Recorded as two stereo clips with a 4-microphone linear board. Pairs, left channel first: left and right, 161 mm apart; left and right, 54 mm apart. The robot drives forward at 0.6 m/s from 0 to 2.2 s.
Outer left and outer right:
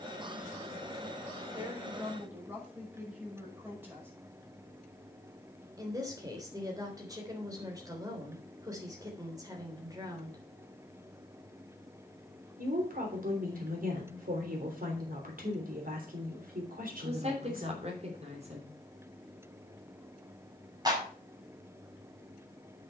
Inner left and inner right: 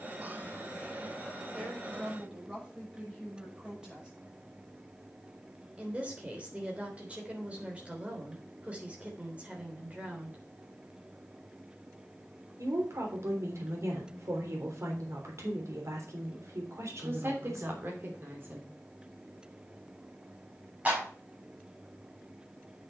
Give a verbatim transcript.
Very grown and roughly good-humored protest. In this case, the adopted chicken was nursed alone, Pussy's kittens having been drowned. You will probably meet him again, for he will find an opportunity of asking you a few questions. Cosette does not recognize him.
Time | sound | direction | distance
1.6 | a woman speaking | 15° right (ahead or behind) | 5 m
5.8 | a woman speaking | 25° right (ahead or behind) | 3 m
12.6 | a woman speaking | 60° right (ahead or behind) | 3.5 m
17.0 | a woman speaking | 40° right (ahead or behind) | 3 m
20.9 | a clap | 25° right (ahead or behind) | 6 m